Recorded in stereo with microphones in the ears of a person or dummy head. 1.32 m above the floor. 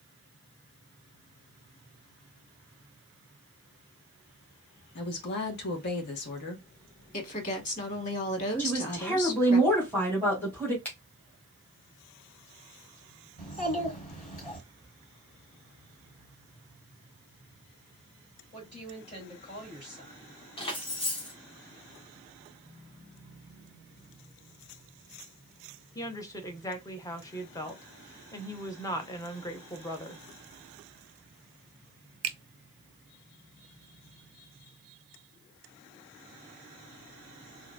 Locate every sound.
5.0 s a woman speaking: 55° left (ahead or behind), 1.1 m
7.1 s a woman speaking: 40° left (ahead or behind), 1.4 m
8.6 s a woman speaking: 10° left (ahead or behind), 1.8 m
10.8 s a finger snap: 10° left (ahead or behind), 1.3 m
13.4 s a child speaking: 45° left (ahead or behind), 3 m
18.5 s a woman speaking: 35° left (ahead or behind), 2.5 m
20.6 s keys jangling: 25° left (ahead or behind), 1.0 m
25.9 s a woman speaking: 15° left (ahead or behind), 0.7 m
32.2 s a finger snap: 30° right (ahead or behind), 0.6 m